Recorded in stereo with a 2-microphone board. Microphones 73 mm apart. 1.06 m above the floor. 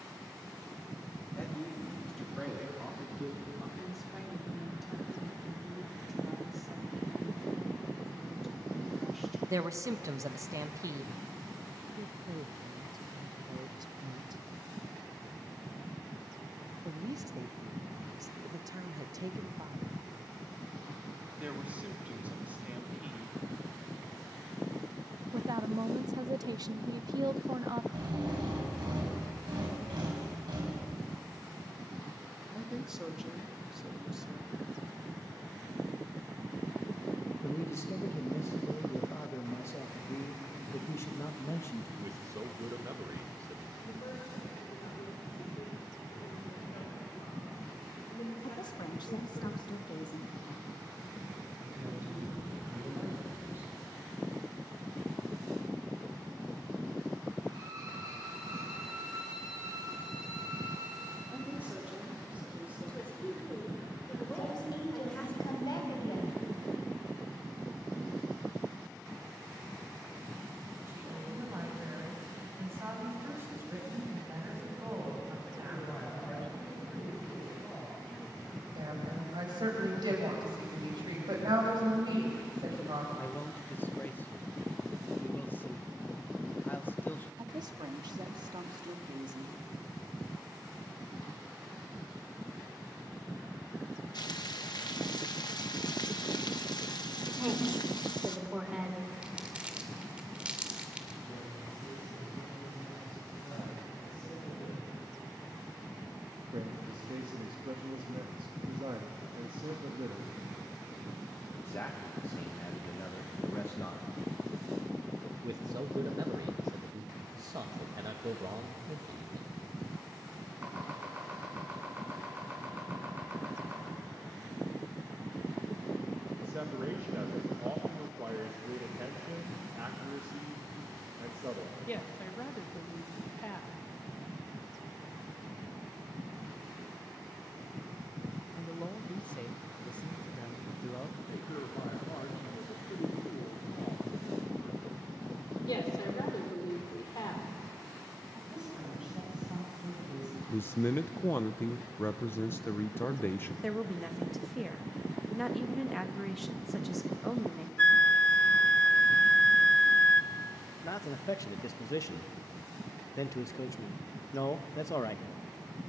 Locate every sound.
1.3 s a man speaking: 25° left (ahead or behind), 2 m; by 3.7 s 15° right (ahead or behind), 3.5 m
3.8 s a woman speaking: centre (ahead or behind), 2.5 m
9.5 s a man speaking: 45° right (ahead or behind), 0.9 m
12.0 s a woman speaking: 65° right (ahead or behind), 0.6 m
16.8 s a woman speaking: 50° right (ahead or behind), 0.7 m
21.4 s a man speaking: 20° right (ahead or behind), 2.0 m
25.3 s a woman speaking: 60° right (ahead or behind), 0.5 m
27.9 s a drill: 75° right (ahead or behind), 6 m
32.5 s a woman speaking: 5° right (ahead or behind), 1.3 m
37.4 s a man speaking: 40° left (ahead or behind), 1.5 m
42.0 s a man speaking: 40° right (ahead or behind), 1.4 m
43.8 s a woman speaking: 80° left, 4 m
48.4 s a woman speaking: 70° left (ahead or behind), 1.1 m
51.6 s a man speaking: 30° right (ahead or behind), 7.5 m
57.5 s a violin: 60° right (ahead or behind), 8 m
61.3 s a woman speaking: 20° right (ahead or behind), 3.5 m
62.8 s a woman speaking: 20° left (ahead or behind), 4.5 m
64.4 s a woman speaking: 65° left (ahead or behind), 5 m
70.9 s a woman speaking: 35° right (ahead or behind), 6 m
75.5 s a man speaking: 20° left (ahead or behind), 8 m
78.8 s a woman speaking: 85° right, 6.5 m
83.2 s a man speaking: 25° left (ahead or behind), 1.0 m
87.4 s a woman speaking: 65° right (ahead or behind), 1.6 m
94.1 s frying: 65° left (ahead or behind), 1.0 m
97.4 s a woman speaking: 15° right (ahead or behind), 3.5 m
99.2 s crumpling: 15° right (ahead or behind), 1.9 m
101.3 s a man speaking: 65° left (ahead or behind), 9 m
106.5 s a man speaking: 80° right, 1.4 m
111.5 s a man speaking: 35° left (ahead or behind), 1.2 m
115.4 s a man speaking: 55° right (ahead or behind), 1.2 m
120.6 s chopping: 25° right (ahead or behind), 5.5 m
126.4 s a man speaking: 35° right (ahead or behind), 1.5 m
131.9 s a woman speaking: 25° left (ahead or behind), 1.5 m
138.5 s a man speaking: 15° left (ahead or behind), 0.6 m
141.3 s a man speaking: 70° left (ahead or behind), 2 m
145.7 s a woman speaking: 65° left (ahead or behind), 3.5 m
148.3 s a woman speaking: 10° right (ahead or behind), 6 m
150.5 s a man speaking: 30° left (ahead or behind), 0.5 m
153.6 s a woman speaking: centre (ahead or behind), 1.1 m
157.8 s a flute: 15° left (ahead or behind), 0.8 m
160.8 s a man speaking: 45° left (ahead or behind), 0.8 m